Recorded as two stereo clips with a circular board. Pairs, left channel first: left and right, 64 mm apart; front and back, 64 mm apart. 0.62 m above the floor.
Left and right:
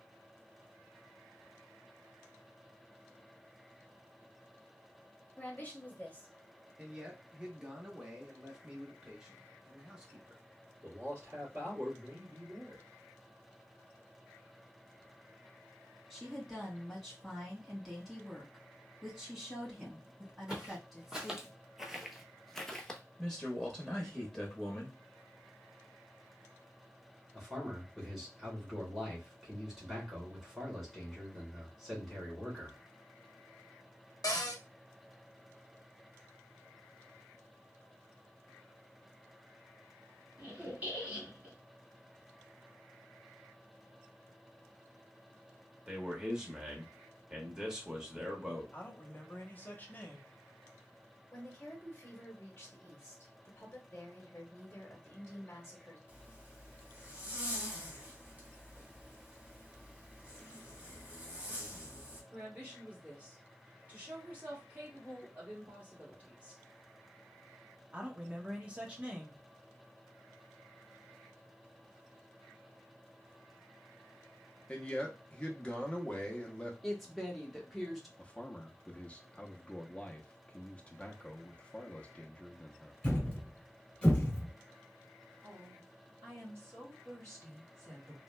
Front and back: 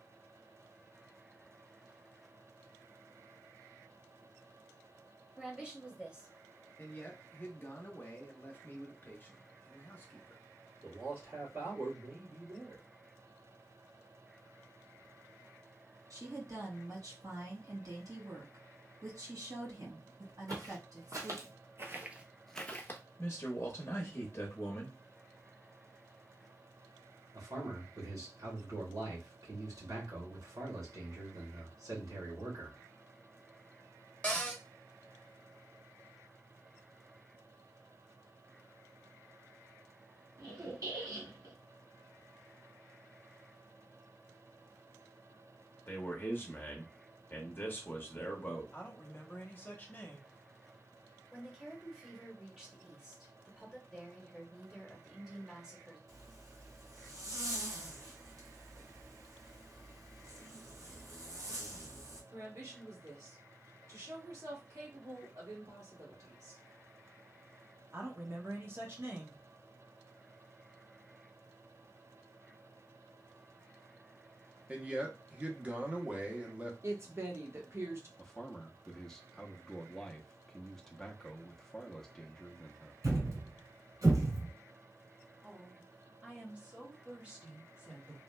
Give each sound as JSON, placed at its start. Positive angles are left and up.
{"t": 5.4, "sound": "a woman speaking", "azimuth_deg": 125, "distance_m": 1.2}
{"t": 6.8, "sound": "a man speaking", "azimuth_deg": -20, "distance_m": 0.8}
{"t": 10.8, "sound": "a man speaking", "azimuth_deg": -145, "distance_m": 1.7}
{"t": 16.1, "sound": "a woman speaking", "azimuth_deg": -175, "distance_m": 2.5}
{"t": 20.5, "sound": "footsteps", "azimuth_deg": -170, "distance_m": 1.5}
{"t": 23.2, "sound": "a man speaking", "azimuth_deg": 0, "distance_m": 0.9}
{"t": 27.3, "sound": "a man speaking", "azimuth_deg": -175, "distance_m": 2.0}
{"t": 34.2, "sound": "a cupboard door", "azimuth_deg": 75, "distance_m": 0.8}
{"t": 40.4, "sound": "a squeak", "azimuth_deg": -160, "distance_m": 1.7}
{"t": 45.9, "sound": "a man speaking", "azimuth_deg": -20, "distance_m": 0.9}
{"t": 48.7, "sound": "a man speaking", "azimuth_deg": 45, "distance_m": 0.8}
{"t": 51.3, "sound": "a woman speaking", "azimuth_deg": 90, "distance_m": 1.2}
{"t": 56.1, "sound": "a zipper", "azimuth_deg": -155, "distance_m": 1.2}
{"t": 62.3, "sound": "a woman speaking", "azimuth_deg": -155, "distance_m": 1.8}
{"t": 67.9, "sound": "a man speaking", "azimuth_deg": -155, "distance_m": 0.8}
{"t": 74.7, "sound": "a man speaking", "azimuth_deg": 145, "distance_m": 0.8}
{"t": 76.8, "sound": "a woman speaking", "azimuth_deg": 180, "distance_m": 1.0}
{"t": 78.2, "sound": "a man speaking", "azimuth_deg": 75, "distance_m": 0.6}
{"t": 83.0, "sound": "a thud", "azimuth_deg": 165, "distance_m": 1.2}
{"t": 85.4, "sound": "a woman speaking", "azimuth_deg": -120, "distance_m": 1.7}